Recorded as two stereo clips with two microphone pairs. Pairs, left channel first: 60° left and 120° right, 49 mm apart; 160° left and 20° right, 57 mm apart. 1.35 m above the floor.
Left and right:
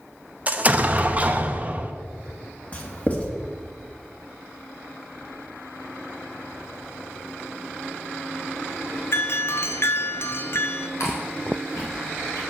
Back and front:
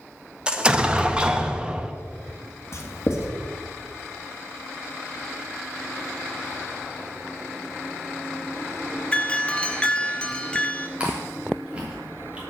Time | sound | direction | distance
0.5 | an explosion | 90° right | 0.7 m
2.7 | writing | 120° left | 1.5 m
9.1 | a doorbell | 90° left | 0.7 m
11.0 | chewing | 50° left | 3 m